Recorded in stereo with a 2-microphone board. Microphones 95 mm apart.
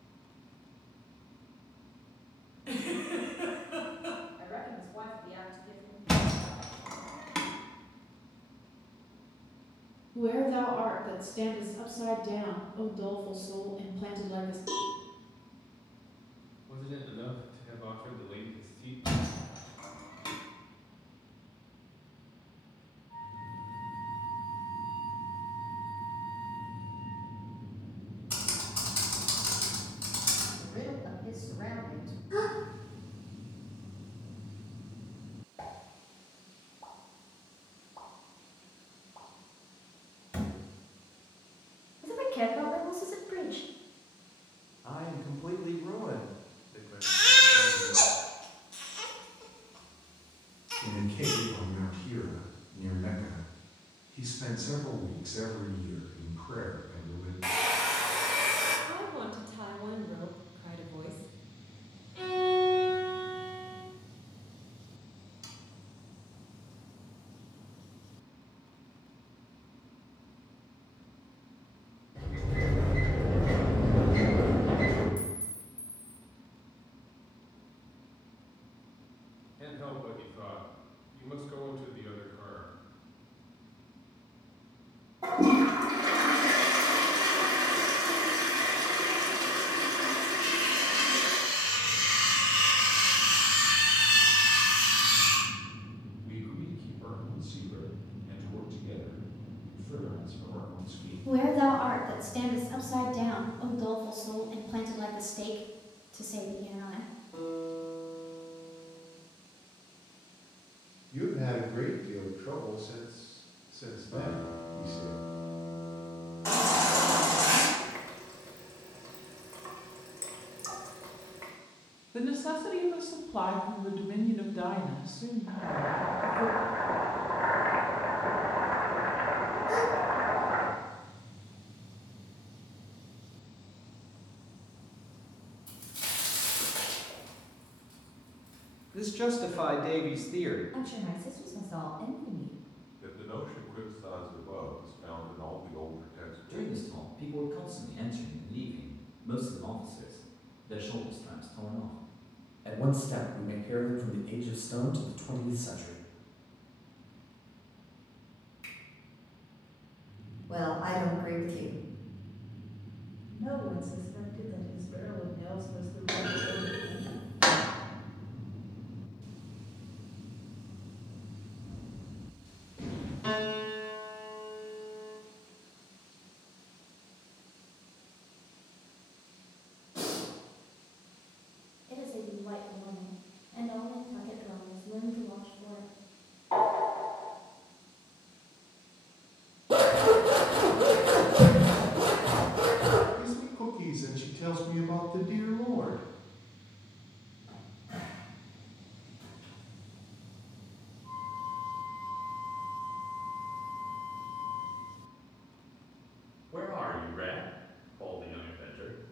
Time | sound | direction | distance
2.7 | a giggle | 15° left (ahead or behind) | 1.1 m
4.4 | a woman speaking | 30° left (ahead or behind) | 2.0 m
6.1 | a thud | 5° left (ahead or behind) | 0.7 m
10.2 | a woman speaking | 70° left (ahead or behind) | 1.8 m
14.7 | a cowbell | 35° right (ahead or behind) | 0.7 m
16.7 | a man speaking | 45° left (ahead or behind) | 1.9 m
19.0 | a thud | 50° left (ahead or behind) | 1.1 m
23.1 | a flute | 60° left (ahead or behind) | 0.8 m
28.3 | typing on a keyboard | 20° left (ahead or behind) | 1.1 m
30.6 | a woman speaking | 40° left (ahead or behind) | 0.8 m
32.3 | a gasp | 65° left (ahead or behind) | 1.2 m
35.6 | a pop | 35° left (ahead or behind) | 0.8 m
40.3 | a thud | 20° left (ahead or behind) | 1.2 m
42.0 | a woman speaking | 25° left (ahead or behind) | 0.9 m
44.8 | a man speaking | 30° left (ahead or behind) | 0.7 m
47.0 | a baby crying | 5° left (ahead or behind) | 0.7 m
50.8 | a man speaking | 50° left (ahead or behind) | 1.7 m
57.4 | a hair dryer | centre (ahead or behind) | 0.6 m
58.9 | a woman speaking | 75° right (ahead or behind) | 0.5 m
62.1 | a violin | centre (ahead or behind) | 1.1 m
65.4 | sawing | 40° right (ahead or behind) | 0.5 m
72.2 | a sliding door | 45° left (ahead or behind) | 1.7 m
75.2 | a clink | 60° left (ahead or behind) | 1.0 m
79.6 | a man speaking | 5° left (ahead or behind) | 1.1 m
85.2 | a toilet flushing | 40° right (ahead or behind) | 0.7 m
90.4 | cutlery clinking | 25° left (ahead or behind) | 1.7 m
96.2 | a man speaking | 20° left (ahead or behind) | 1.5 m
101.2 | a woman speaking | centre (ahead or behind) | 1.1 m
107.3 | a guitar | 20° left (ahead or behind) | 1.2 m
111.1 | a man speaking | 25° left (ahead or behind) | 1.7 m
114.1 | a piano | 30° left (ahead or behind) | 1.0 m
116.5 | a baby crying | 30° left (ahead or behind) | 1.1 m
117.8 | a running tap | 30° right (ahead or behind) | 0.5 m
122.1 | a woman speaking | 15° left (ahead or behind) | 0.8 m
125.5 | boiling | 5° right (ahead or behind) | 0.9 m
129.7 | a gasp | centre (ahead or behind) | 0.7 m
135.7 | a crack | 40° left (ahead or behind) | 1.5 m
138.9 | a man speaking | 5° left (ahead or behind) | 0.7 m
140.7 | a woman speaking | 20° left (ahead or behind) | 0.9 m
143.0 | a man speaking | 45° left (ahead or behind) | 1.8 m
146.5 | a man speaking | 25° left (ahead or behind) | 1.8 m
152.7 | a man speaking | 80° left | 1.0 m
158.6 | a finger snap | 35° left (ahead or behind) | 1.4 m
160.5 | a woman speaking | 65° left (ahead or behind) | 1.4 m
163.3 | a woman speaking | 60° left (ahead or behind) | 1.7 m
166.1 | a clunk | 15° right (ahead or behind) | 0.7 m
171.6 | a gunshot | 25° left (ahead or behind) | 1.4 m
173.2 | a piano | 10° left (ahead or behind) | 0.8 m
179.9 | breathing | 35° left (ahead or behind) | 1.2 m
181.9 | a woman speaking | 65° left (ahead or behind) | 1.5 m
186.5 | tapping | 65° left (ahead or behind) | 1.8 m
189.7 | scissors | 75° right (ahead or behind) | 0.5 m
193.1 | a man speaking | 60° left (ahead or behind) | 1.0 m
197.5 | a cupboard door | 45° left (ahead or behind) | 1.9 m
201.0 | a flute | 75° left (ahead or behind) | 1.5 m
206.5 | a man speaking | 5° left (ahead or behind) | 1.0 m